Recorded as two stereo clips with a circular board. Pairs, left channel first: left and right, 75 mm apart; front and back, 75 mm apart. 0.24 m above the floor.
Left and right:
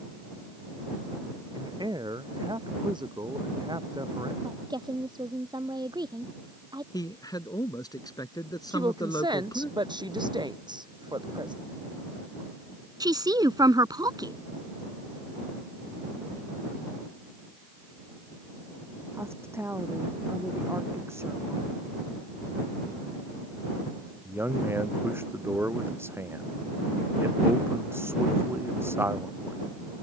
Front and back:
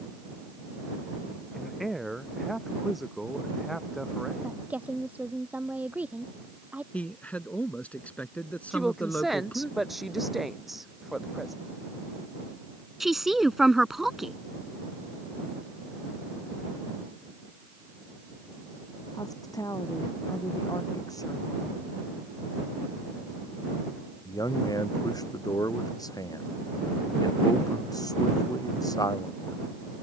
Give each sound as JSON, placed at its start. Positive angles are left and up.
{"t": 1.5, "sound": "a man speaking", "azimuth_deg": -90}
{"t": 4.4, "sound": "a woman speaking", "azimuth_deg": -110}
{"t": 6.9, "sound": "a man speaking", "azimuth_deg": 70}
{"t": 8.7, "sound": "a woman speaking", "azimuth_deg": -90}
{"t": 13.0, "sound": "a woman speaking", "azimuth_deg": -95}
{"t": 19.1, "sound": "a woman speaking", "azimuth_deg": -35}
{"t": 24.2, "sound": "a man speaking", "azimuth_deg": -30}